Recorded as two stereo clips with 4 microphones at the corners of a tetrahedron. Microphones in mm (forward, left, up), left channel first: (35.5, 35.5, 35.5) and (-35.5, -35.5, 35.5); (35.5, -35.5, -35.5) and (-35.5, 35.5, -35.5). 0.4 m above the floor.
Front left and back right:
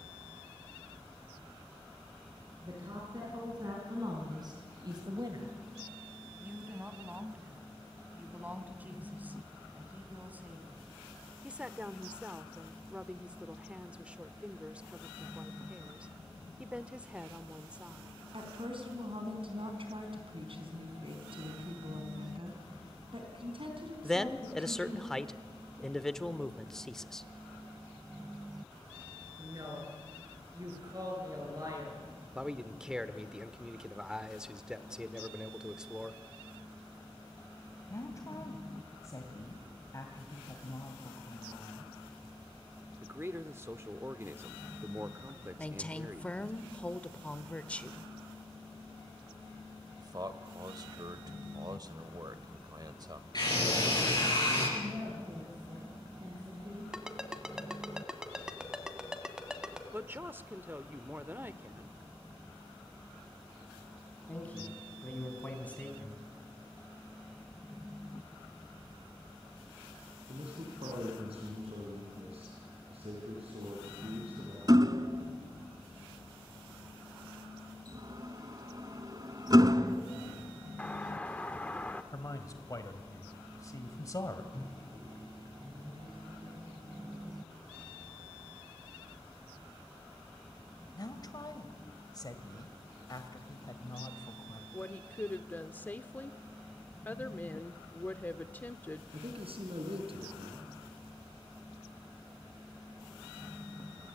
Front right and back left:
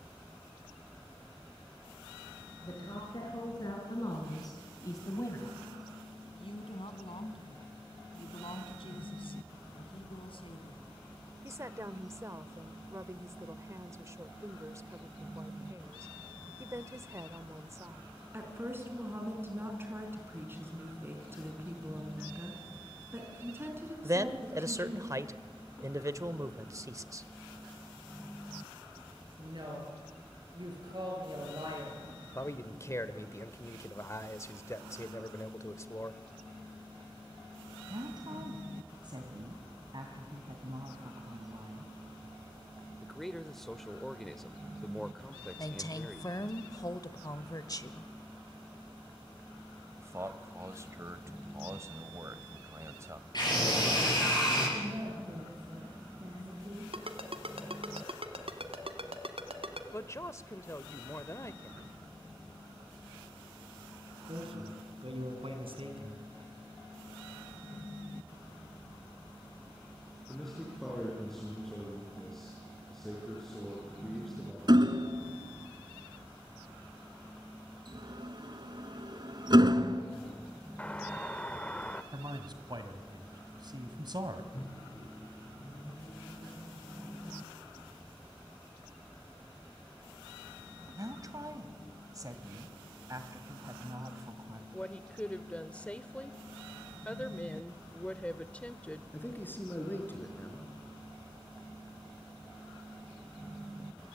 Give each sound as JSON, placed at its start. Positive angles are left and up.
{"t": 2.6, "sound": "a woman speaking", "azimuth_deg": -90, "distance_m": 6.0}
{"t": 6.4, "sound": "a woman speaking", "azimuth_deg": -60, "distance_m": 2.5}
{"t": 11.4, "sound": "a woman speaking", "azimuth_deg": 155, "distance_m": 0.9}
{"t": 18.3, "sound": "a woman speaking", "azimuth_deg": -160, "distance_m": 4.5}
{"t": 24.0, "sound": "a man speaking", "azimuth_deg": 130, "distance_m": 1.0}
{"t": 29.4, "sound": "a woman speaking", "azimuth_deg": 175, "distance_m": 8.0}
{"t": 32.4, "sound": "a man speaking", "azimuth_deg": -60, "distance_m": 1.2}
{"t": 37.9, "sound": "a woman speaking", "azimuth_deg": 100, "distance_m": 2.5}
{"t": 43.0, "sound": "a man speaking", "azimuth_deg": -130, "distance_m": 0.8}
{"t": 45.6, "sound": "a woman speaking", "azimuth_deg": -25, "distance_m": 1.2}
{"t": 50.0, "sound": "a man speaking", "azimuth_deg": -170, "distance_m": 1.6}
{"t": 53.3, "sound": "a scream", "azimuth_deg": 0, "distance_m": 7.5}
{"t": 54.8, "sound": "a woman speaking", "azimuth_deg": 180, "distance_m": 8.5}
{"t": 56.9, "sound": "a ringtone", "azimuth_deg": 140, "distance_m": 1.8}
{"t": 59.9, "sound": "a woman speaking", "azimuth_deg": -80, "distance_m": 1.0}
{"t": 64.3, "sound": "a man speaking", "azimuth_deg": 120, "distance_m": 4.5}
{"t": 70.3, "sound": "a man speaking", "azimuth_deg": -130, "distance_m": 5.5}
{"t": 74.7, "sound": "hammering", "azimuth_deg": 175, "distance_m": 1.0}
{"t": 80.8, "sound": "a doorbell", "azimuth_deg": 0, "distance_m": 1.2}
{"t": 82.1, "sound": "a man speaking", "azimuth_deg": 100, "distance_m": 1.8}
{"t": 84.5, "sound": "a microwave", "azimuth_deg": -95, "distance_m": 8.5}
{"t": 91.0, "sound": "a woman speaking", "azimuth_deg": 90, "distance_m": 2.0}
{"t": 94.7, "sound": "a woman speaking", "azimuth_deg": 5, "distance_m": 0.8}
{"t": 99.1, "sound": "a man speaking", "azimuth_deg": -115, "distance_m": 4.0}